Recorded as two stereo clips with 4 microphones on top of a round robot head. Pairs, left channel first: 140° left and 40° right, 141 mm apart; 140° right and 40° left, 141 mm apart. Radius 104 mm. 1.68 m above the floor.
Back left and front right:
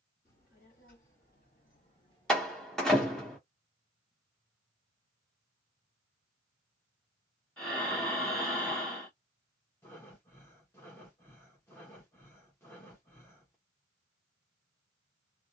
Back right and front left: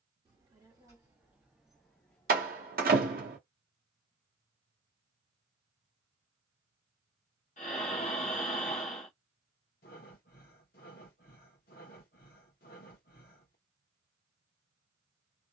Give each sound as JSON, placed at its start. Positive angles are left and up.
{"t": 0.2, "sound": "a child speaking", "azimuth_deg": 100, "distance_m": 1.8}
{"t": 2.3, "sound": "a door slam", "azimuth_deg": 50, "distance_m": 0.6}
{"t": 7.6, "sound": "breathing", "azimuth_deg": -145, "distance_m": 0.9}
{"t": 9.8, "sound": "breathing", "azimuth_deg": -150, "distance_m": 0.9}